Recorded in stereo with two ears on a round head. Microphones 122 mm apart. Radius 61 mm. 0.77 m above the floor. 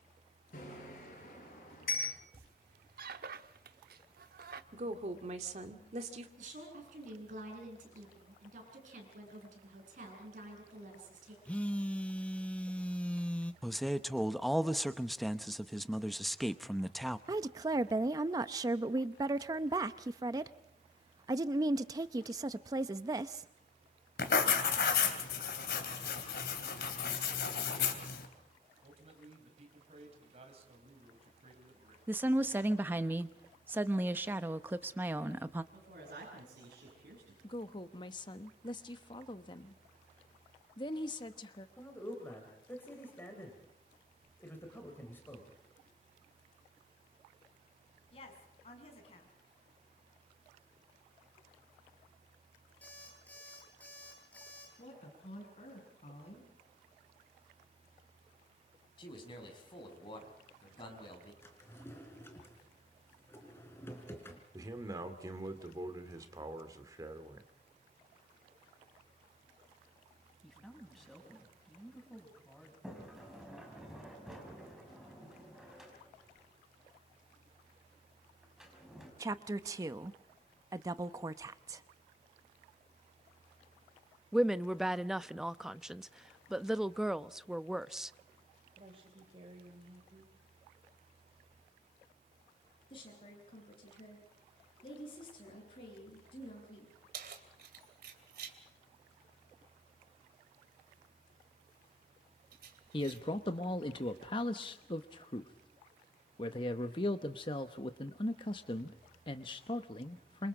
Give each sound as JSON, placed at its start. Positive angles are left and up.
{"t": 0.5, "sound": "a bicycle bell", "side_deg": 65, "distance_m": 10.0}
{"t": 2.3, "sound": "a squeak", "side_deg": -75, "distance_m": 1.0}
{"t": 4.7, "sound": "a woman speaking", "side_deg": -50, "distance_m": 2.0}
{"t": 6.4, "sound": "a woman speaking", "side_deg": -60, "distance_m": 7.5}
{"t": 11.4, "sound": "a phone buzzing", "side_deg": 10, "distance_m": 0.8}
{"t": 13.6, "sound": "a man speaking", "side_deg": 0, "distance_m": 0.9}
{"t": 17.3, "sound": "a woman speaking", "side_deg": -25, "distance_m": 0.6}
{"t": 24.2, "sound": "writing", "side_deg": 80, "distance_m": 3.0}
{"t": 28.8, "sound": "a man speaking", "side_deg": -50, "distance_m": 4.5}
{"t": 32.1, "sound": "a woman speaking", "side_deg": -15, "distance_m": 0.9}
{"t": 35.7, "sound": "a woman speaking", "side_deg": -70, "distance_m": 8.0}
{"t": 37.4, "sound": "a woman speaking", "side_deg": 35, "distance_m": 1.2}
{"t": 41.8, "sound": "a man speaking", "side_deg": 15, "distance_m": 4.0}
{"t": 48.1, "sound": "a woman speaking", "side_deg": 45, "distance_m": 5.5}
{"t": 52.8, "sound": "an alarm clock", "side_deg": 10, "distance_m": 9.5}
{"t": 54.8, "sound": "a woman speaking", "side_deg": 50, "distance_m": 6.5}
{"t": 59.0, "sound": "a man speaking", "side_deg": 35, "distance_m": 5.5}
{"t": 61.4, "sound": "a drawer", "side_deg": 20, "distance_m": 3.5}
{"t": 64.5, "sound": "a man speaking", "side_deg": -25, "distance_m": 2.5}
{"t": 70.4, "sound": "a man speaking", "side_deg": 0, "distance_m": 6.5}
{"t": 72.8, "sound": "a sliding door", "side_deg": -5, "distance_m": 5.5}
{"t": 79.2, "sound": "a woman speaking", "side_deg": -25, "distance_m": 0.8}
{"t": 84.3, "sound": "a woman speaking", "side_deg": -5, "distance_m": 0.5}
{"t": 88.8, "sound": "a woman speaking", "side_deg": -40, "distance_m": 3.0}
{"t": 92.9, "sound": "a woman speaking", "side_deg": 40, "distance_m": 10.0}
{"t": 97.1, "sound": "keys jangling", "side_deg": -70, "distance_m": 3.0}
{"t": 102.9, "sound": "a man speaking", "side_deg": 35, "distance_m": 0.9}